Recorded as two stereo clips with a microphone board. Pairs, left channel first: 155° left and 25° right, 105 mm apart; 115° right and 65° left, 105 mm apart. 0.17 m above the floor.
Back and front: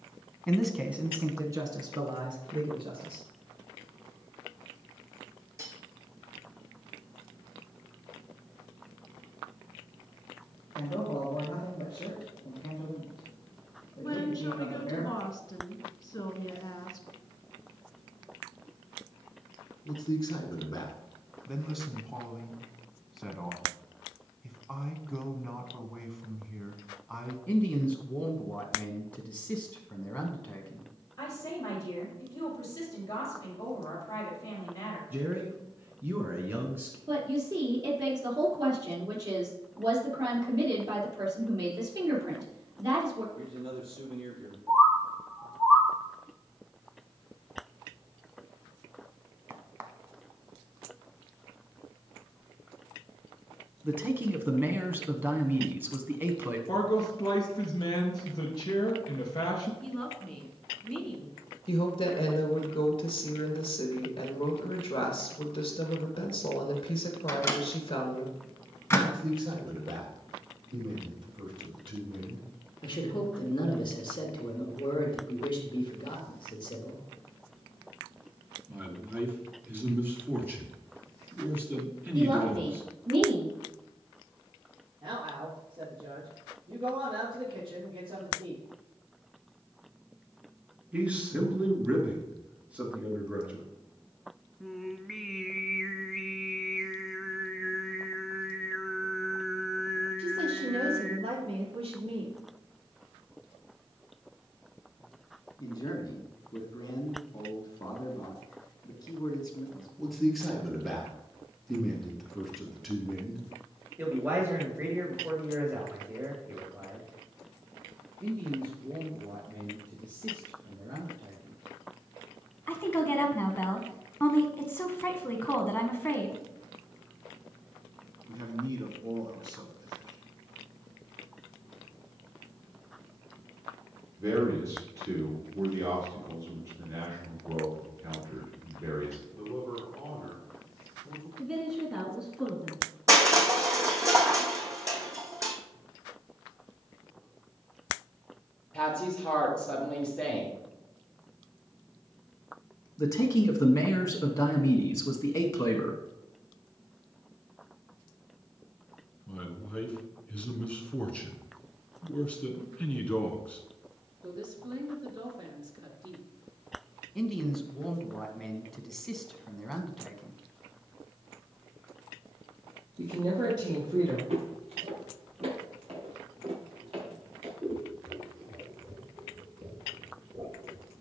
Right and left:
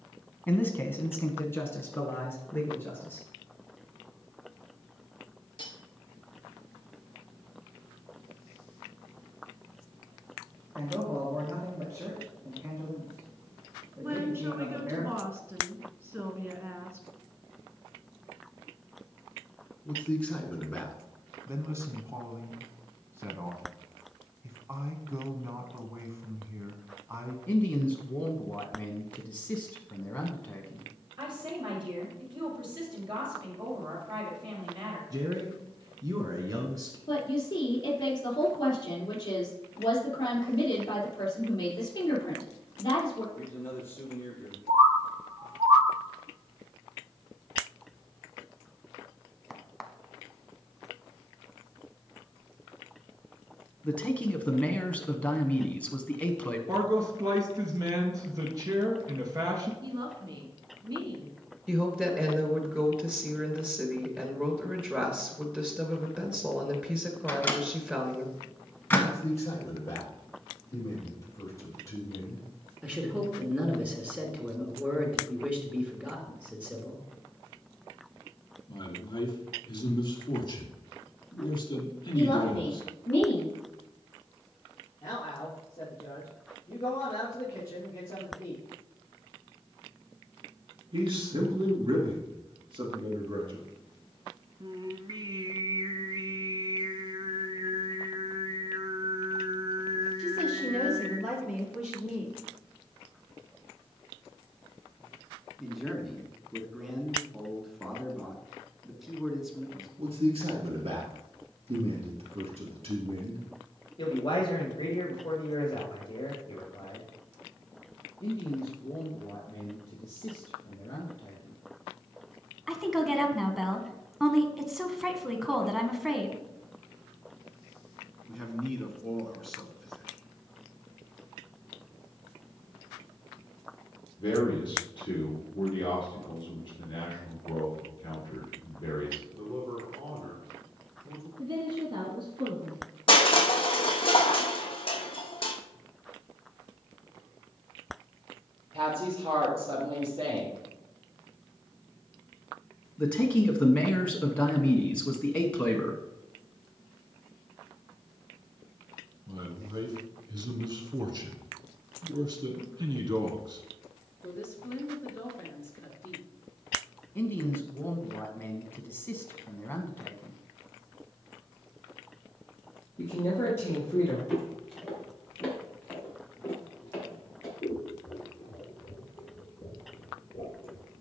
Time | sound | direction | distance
0.5 | a man speaking | 140° right | 1.1 m
5.6 | cutlery clinking | 80° right | 1.7 m
10.8 | a man speaking | 125° left | 2.5 m
14.0 | a woman speaking | 125° left | 1.5 m
19.9 | a man speaking | 175° left | 1.6 m
21.5 | a man speaking | 65° left | 1.3 m
27.5 | a man speaking | 155° right | 1.1 m
31.2 | a woman speaking | 105° left | 5 m
35.1 | a man speaking | 40° left | 1.3 m
37.1 | a woman speaking | 70° right | 4.5 m
43.4 | a man speaking | 45° right | 5 m
44.7 | a bird | 75° left | 3.5 m
49.5 | a crack | 25° right | 0.9 m
53.8 | a man speaking | 55° right | 1.1 m
56.7 | a man speaking | 115° left | 2 m
59.8 | a woman speaking | 80° left | 2 m
61.7 | a woman speaking | 145° left | 2.5 m
67.3 | a microwave | 165° right | 1.2 m
69.0 | a man speaking | 55° right | 5 m
72.8 | a man speaking | 140° left | 2.5 m
78.7 | a man speaking | 85° right | 2.5 m
82.1 | a woman speaking | 60° right | 4.5 m
85.0 | a man speaking | 55° right | 4.5 m
90.9 | a man speaking | 55° left | 2.5 m
94.6 | singing | 70° left | 0.6 m
100.2 | a woman speaking | 20° right | 4 m
105.6 | a man speaking | 155° left | 1.8 m
110.0 | a man speaking | 70° left | 3 m
114.0 | a man speaking | 85° right | 3 m
118.2 | a man speaking | 60° right | 2.5 m
122.7 | a woman speaking | 150° left | 1.1 m
128.3 | a man speaking | 25° right | 2 m
134.2 | a man speaking | 75° right | 4 m
139.3 | a man speaking | 55° left | 4.5 m
141.4 | a woman speaking | 60° left | 1.4 m
143.1 | crushing | 80° right | 1.8 m
148.7 | a woman speaking | 80° left | 3.5 m
153.0 | a man speaking | straight behind | 1.2 m
159.3 | a man speaking | 85° left | 1.5 m
164.2 | a woman speaking | 55° right | 3 m
167.2 | a man speaking | 120° right | 1.3 m
173.0 | a man speaking | 55° right | 2.5 m
174.3 | footsteps | 20° right | 4 m
177.6 | scissors | 85° right | 5 m